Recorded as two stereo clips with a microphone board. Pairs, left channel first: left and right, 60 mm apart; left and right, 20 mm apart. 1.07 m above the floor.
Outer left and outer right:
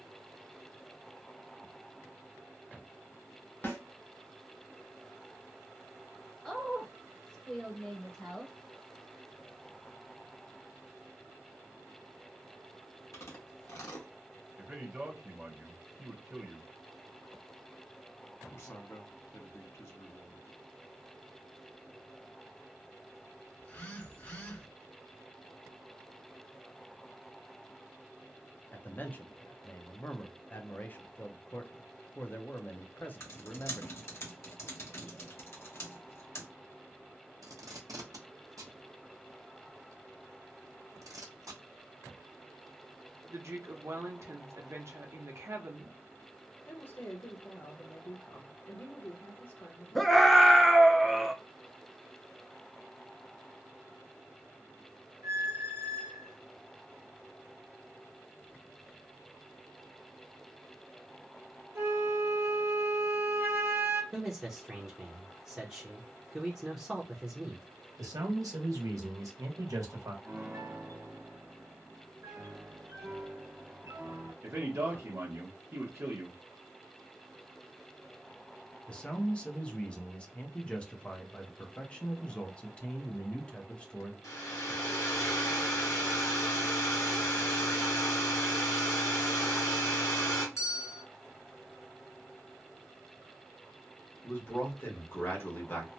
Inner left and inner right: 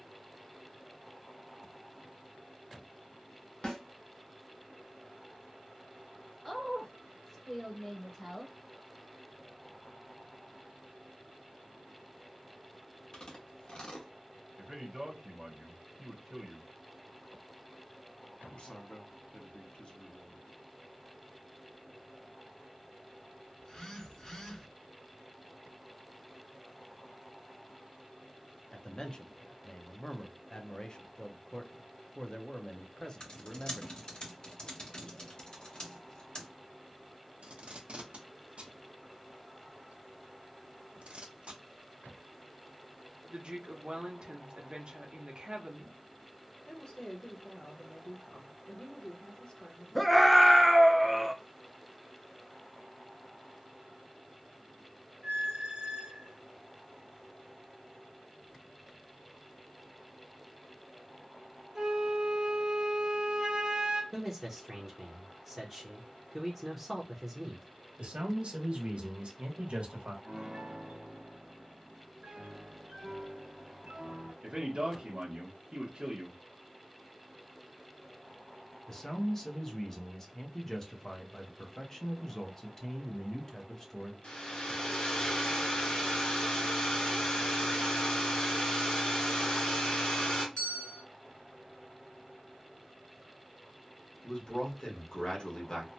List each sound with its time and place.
3.6 s a snare drum: 45° left (ahead or behind), 1.5 m
6.4 s a woman speaking: 15° left (ahead or behind), 0.8 m
13.1 s chewing: 55° left (ahead or behind), 0.9 m
14.6 s a man speaking: 5° right (ahead or behind), 0.8 m
18.5 s a man speaking: 50° left (ahead or behind), 1.2 m
23.6 s a phone buzzing: 30° left (ahead or behind), 1.1 m
28.7 s a man speaking: 35° left (ahead or behind), 0.5 m
33.2 s typing on a keyboard: 50° left (ahead or behind), 1.3 m
37.4 s tape being pulled: 75° right (ahead or behind), 0.8 m
43.3 s a woman speaking: 50° right (ahead or behind), 0.8 m
46.7 s a woman speaking: 35° left (ahead or behind), 0.9 m
50.0 s a scream: 5° left (ahead or behind), 0.6 m
55.2 s a squeak: 55° right (ahead or behind), 0.9 m
61.8 s a flute: 40° right (ahead or behind), 0.6 m
64.1 s a man speaking: 20° right (ahead or behind), 0.7 m
68.0 s a man speaking: 70° right (ahead or behind), 1.1 m
70.2 s a piano: 55° right (ahead or behind), 1.4 m
74.4 s a man speaking: 45° right (ahead or behind), 1.0 m
78.9 s a man speaking: 20° left (ahead or behind), 0.7 m
84.2 s a hair dryer: 70° left (ahead or behind), 1.2 m
90.6 s a bell: 55° left (ahead or behind), 0.8 m
94.2 s a man speaking: 40° left (ahead or behind), 1.2 m